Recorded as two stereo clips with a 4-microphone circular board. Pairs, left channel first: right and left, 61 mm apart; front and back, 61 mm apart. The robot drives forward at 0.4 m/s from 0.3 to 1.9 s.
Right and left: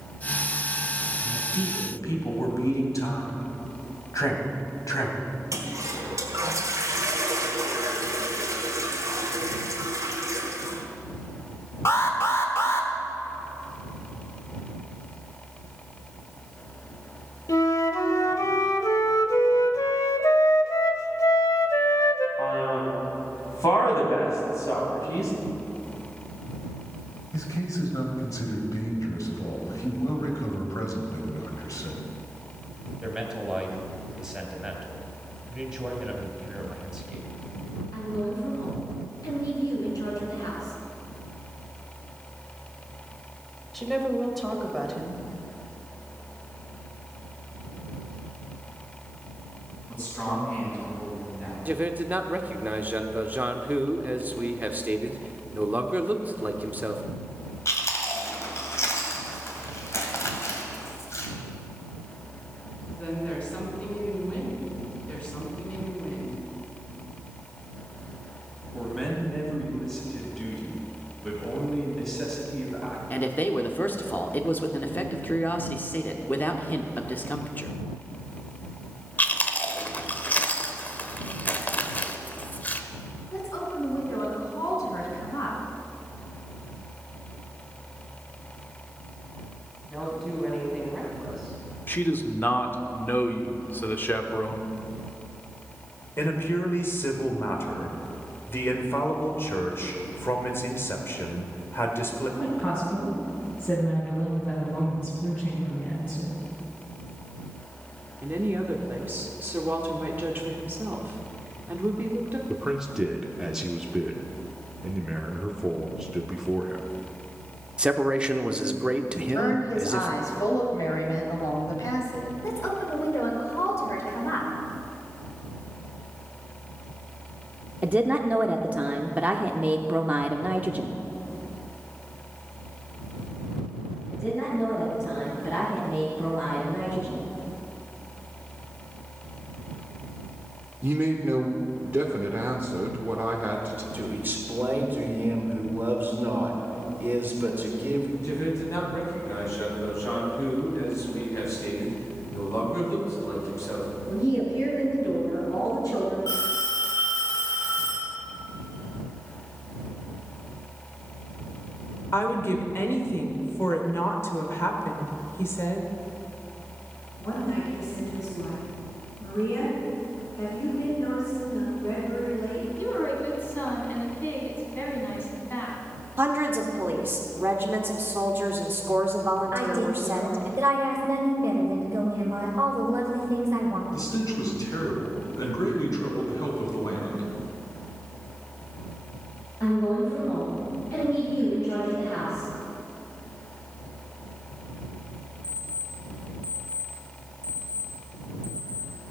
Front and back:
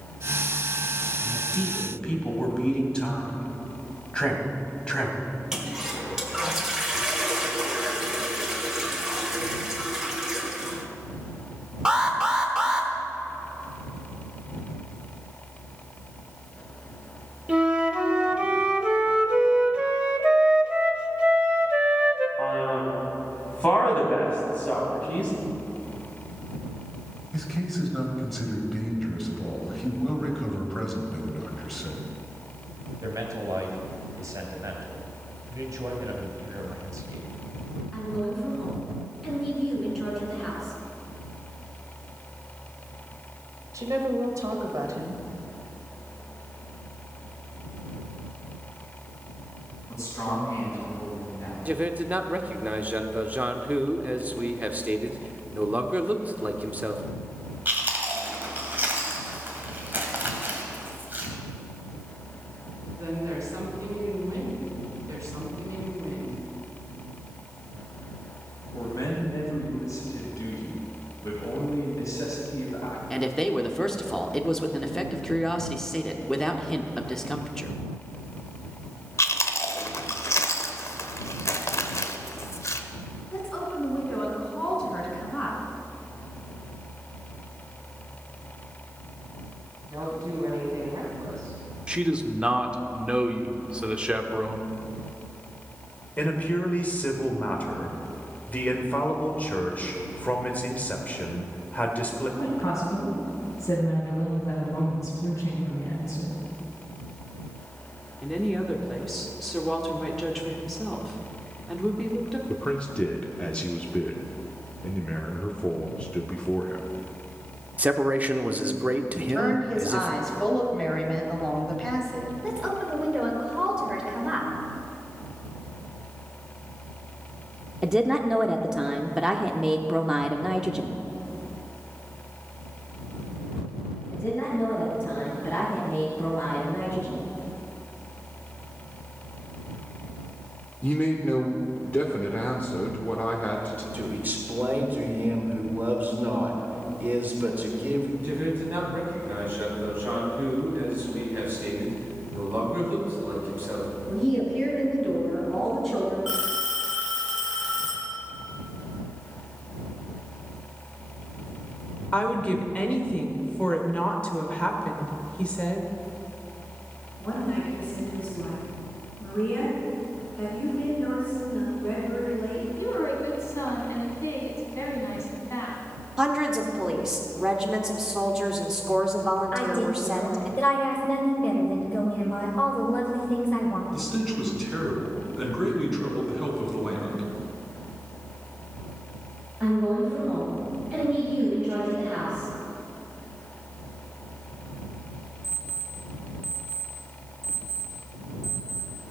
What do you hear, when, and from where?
1.2 s a man speaking: 65° right, 3 m; by 5.2 s 70° right, 3 m
5.5 s a toilet flushing: 100° left, 1.6 m
11.8 s an alarm: 105° right, 1.2 m
17.5 s a flute: 110° right, 0.9 m
22.4 s a man speaking: 65° right, 3 m
27.3 s a man speaking: 85° right, 2.5 m
33.0 s a man speaking: 170° left, 2.5 m
37.9 s a woman speaking: 85° right, 4.5 m
43.7 s a woman speaking: 175° right, 1.9 m
49.9 s a man speaking: 35° right, 5.5 m
51.6 s a man speaking: 135° left, 0.8 m
57.6 s chewing: 125° right, 2.0 m
62.9 s a woman speaking: 150° right, 4.5 m
68.7 s a man speaking: 5° right, 2.5 m
73.1 s a man speaking: 70° right, 0.9 m
79.2 s chewing: 30° right, 0.8 m
83.3 s a woman speaking: 75° right, 4 m
89.9 s a woman speaking: 175° right, 3 m
91.9 s a man speaking: 115° right, 1.0 m
96.2 s a man speaking: 55° right, 1.8 m
102.4 s a woman speaking: 30° right, 3.5 m
108.2 s a woman speaking: 85° left, 1.2 m
112.5 s a man speaking: 25° left, 0.8 m
117.8 s a man speaking: 145° left, 0.8 m
119.1 s a woman speaking: 80° right, 2.5 m
122.4 s a woman speaking: 105° right, 2 m
127.8 s a woman speaking: 110° left, 0.7 m
134.1 s a woman speaking: 50° right, 3.5 m
140.8 s a man speaking: 45° left, 1.0 m
143.9 s a man speaking: 135° left, 1.7 m
148.2 s a man speaking: 125° right, 4 m
154.1 s a woman speaking: 90° right, 4.5 m
156.3 s a phone ringing: 95° right, 4 m
162.1 s a woman speaking: 60° right, 1.7 m
167.2 s a woman speaking: 65° right, 4.5 m
172.8 s a woman speaking: 35° right, 3 m
176.2 s a woman speaking: 105° left, 1.3 m
179.5 s a woman speaking: 60° left, 1.7 m
183.9 s a man speaking: 90° right, 3.5 m
189.6 s a woman speaking: 110° right, 3.5 m
195.4 s an alarm clock: 90° right, 3.5 m